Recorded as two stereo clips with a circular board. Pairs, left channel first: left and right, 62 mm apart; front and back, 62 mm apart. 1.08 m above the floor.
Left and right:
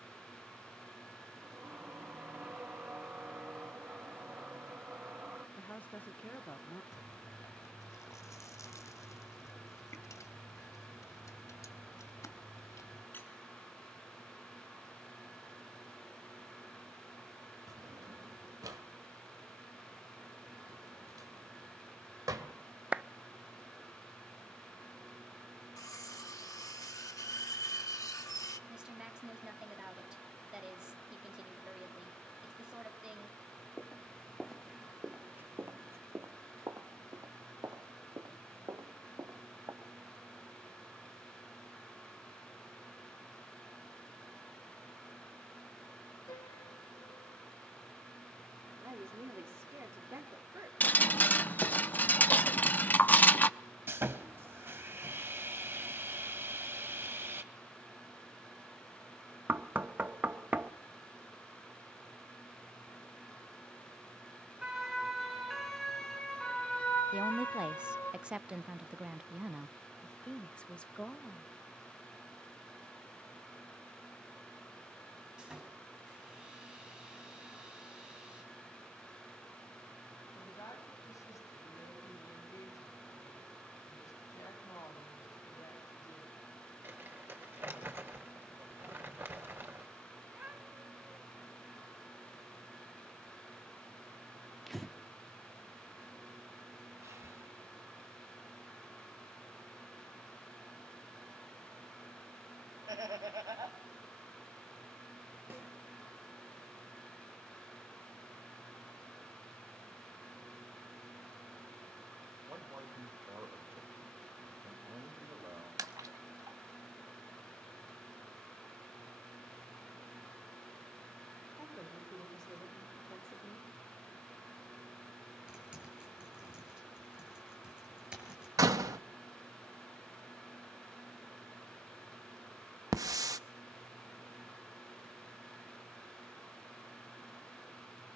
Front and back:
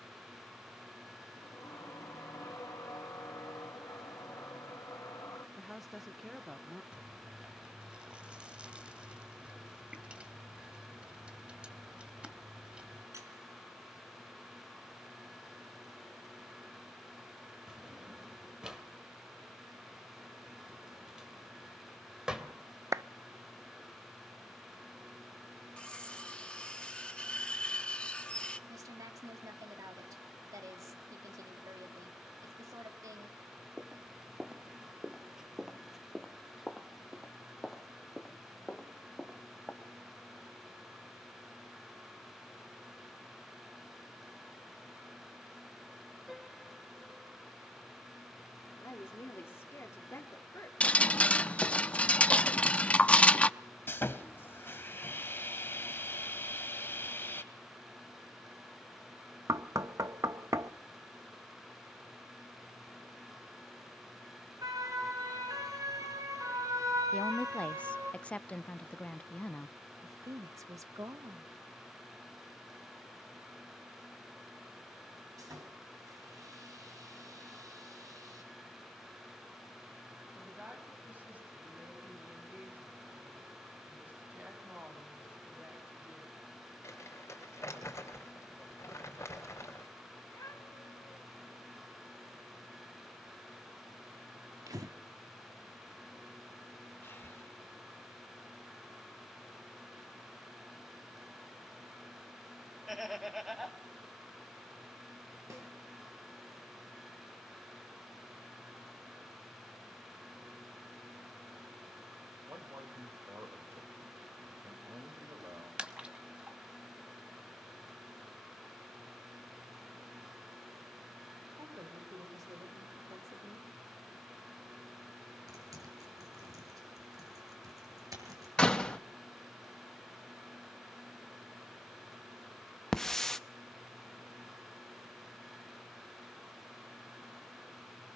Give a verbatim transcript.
The house doesn't care about money. Mister Max knows nothing about it. That is, he continued hurriedly. It's the sort of thing... I was nearly scared to death at first. The only place, except in front of the grand piano, the Phoenix was gone. So the doctor persisted in making the engagement for her, and Mister Jack Marlowe was put back to dinner. What voices are objective and can only be allowed I'll take you to the facility, Professor B.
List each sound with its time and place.
1.4 s a squeak: 30° right, 3.5 m
5.5 s a woman speaking: 90° left, 0.7 m
6.9 s chewing: 110° left, 1.7 m
13.1 s a squeak: 145° left, 4 m
17.7 s a drawer: 100° right, 2.5 m
22.9 s a clap: 160° right, 0.5 m
25.8 s cutlery clinking: 75° left, 1.3 m
28.7 s a woman speaking: 165° right, 3 m
33.8 s footsteps: 120° left, 1.2 m; by 39.7 s 85° right, 4 m
46.3 s a piano: 90° left, 1.8 m
48.8 s a woman speaking: 45° right, 2 m
50.8 s dripping: 55° left, 0.6 m
53.9 s sawing: 45° right, 1.6 m
59.5 s knocking: 150° right, 0.8 m
64.6 s a siren: 165° right, 4 m; by 68.1 s 140° left, 4 m
67.1 s a woman speaking: 40° right, 0.5 m
70.0 s a woman speaking: 160° left, 1.0 m
75.4 s sawing: 165° right, 6 m
80.3 s a woman speaking: 120° left, 8 m
86.8 s crumpling: 40° right, 4 m
90.2 s a cat meowing: 30° right, 2 m
94.7 s breathing: straight behind, 1.5 m
97.0 s breathing: 50° right, 1.4 m
102.9 s laughter: 95° right, 1.9 m
105.5 s a snare drum: 145° right, 5.5 m
112.5 s a man speaking: 140° right, 4.5 m
115.8 s a splash: 110° right, 1.5 m
121.5 s a woman speaking: 170° left, 4 m
125.5 s typing on a keyboard: 165° right, 8 m
128.6 s a door slam: 75° right, 1.1 m
132.9 s a hiss: 80° right, 0.8 m